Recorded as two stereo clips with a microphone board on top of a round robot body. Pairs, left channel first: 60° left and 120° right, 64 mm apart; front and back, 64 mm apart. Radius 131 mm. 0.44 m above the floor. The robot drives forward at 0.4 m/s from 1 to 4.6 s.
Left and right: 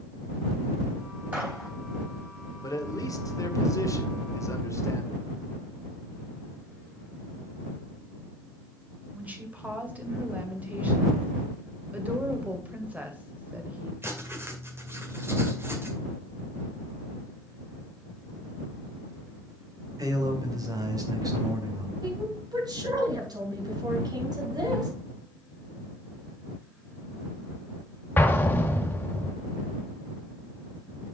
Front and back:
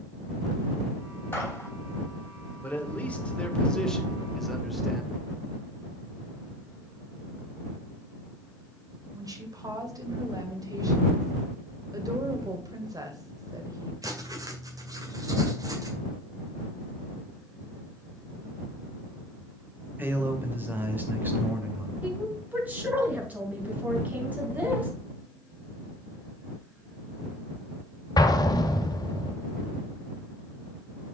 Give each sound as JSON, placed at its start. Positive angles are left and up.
{"t": 1.3, "sound": "a gunshot", "azimuth_deg": -50, "distance_m": 5.5}
{"t": 2.6, "sound": "a man speaking", "azimuth_deg": 60, "distance_m": 1.8}
{"t": 9.1, "sound": "a woman speaking", "azimuth_deg": 175, "distance_m": 2.5}
{"t": 14.0, "sound": "writing", "azimuth_deg": -170, "distance_m": 2.0}
{"t": 20.0, "sound": "a man speaking", "azimuth_deg": -125, "distance_m": 2.0}
{"t": 22.0, "sound": "a woman speaking", "azimuth_deg": -115, "distance_m": 4.0}
{"t": 28.2, "sound": "an explosion", "azimuth_deg": -5, "distance_m": 1.2}